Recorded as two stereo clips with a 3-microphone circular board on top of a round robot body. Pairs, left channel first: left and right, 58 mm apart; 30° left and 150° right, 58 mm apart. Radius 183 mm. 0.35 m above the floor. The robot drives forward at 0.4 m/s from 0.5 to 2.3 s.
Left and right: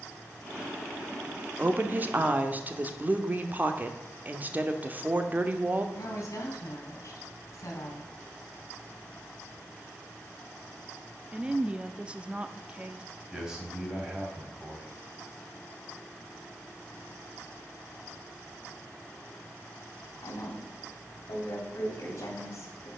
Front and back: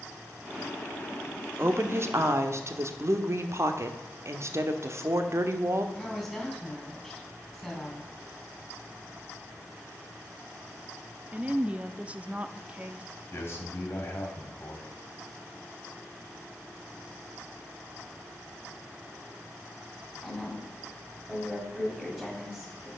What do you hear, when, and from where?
1.6 s a woman speaking: 125° right, 1.0 m; by 5.8 s 140° right, 1.2 m
6.0 s a woman speaking: 120° left, 4 m
11.3 s a woman speaking: 130° right, 0.8 m
13.3 s a man speaking: 20° right, 3.5 m
20.2 s a woman speaking: 125° left, 3 m